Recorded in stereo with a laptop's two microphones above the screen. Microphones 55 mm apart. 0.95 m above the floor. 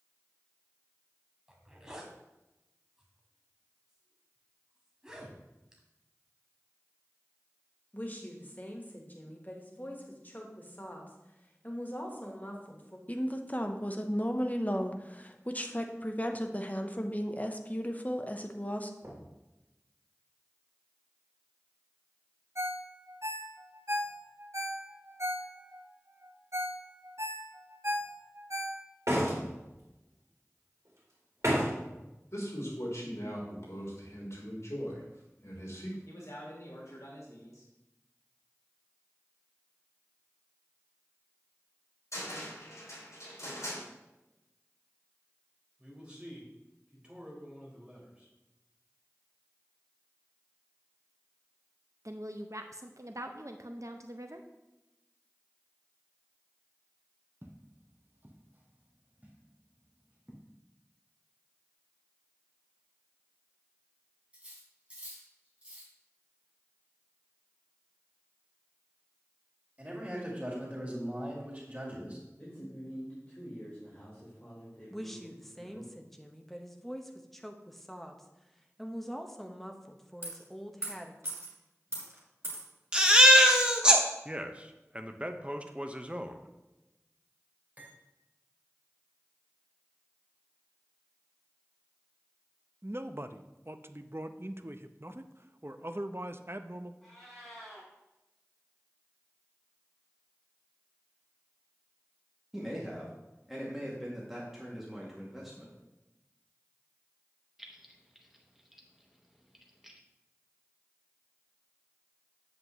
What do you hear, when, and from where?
1.5 s a zipper: 10° right (ahead or behind), 1.7 m
7.9 s a woman speaking: 30° left (ahead or behind), 1.1 m
13.1 s a woman speaking: 30° left (ahead or behind), 0.7 m
19.0 s knocking: 50° right (ahead or behind), 3 m
22.6 s a ringtone: 65° right (ahead or behind), 0.9 m
29.1 s a door slam: 65° right (ahead or behind), 3 m
32.3 s a man speaking: 60° left (ahead or behind), 3.5 m
36.0 s a man speaking: 70° left (ahead or behind), 1.5 m
42.1 s a cupboard door: 65° left (ahead or behind), 4.5 m
45.8 s a man speaking: 20° right (ahead or behind), 3.5 m
52.0 s a woman speaking: 70° right (ahead or behind), 0.5 m
57.4 s footsteps: 50° right (ahead or behind), 1.6 m; by 60.5 s 15° right (ahead or behind), 3 m
64.3 s cutlery clinking: 20° right (ahead or behind), 4.5 m
69.8 s a man speaking: 30° right (ahead or behind), 1.9 m
72.4 s a man speaking: 25° left (ahead or behind), 3.5 m
74.9 s a woman speaking: 5° left (ahead or behind), 1.0 m
80.2 s a dropped coin: 50° right (ahead or behind), 2 m
82.9 s a baby crying: 15° right (ahead or behind), 0.7 m
84.2 s a man speaking: 20° right (ahead or behind), 0.8 m
87.8 s cutlery clinking: 25° right (ahead or behind), 2.5 m
92.8 s a man speaking: 45° right (ahead or behind), 0.6 m
97.0 s a cat meowing: 5° left (ahead or behind), 4 m
102.5 s a man speaking: 5° right (ahead or behind), 1.9 m
107.6 s keys jangling: 5° right (ahead or behind), 0.6 m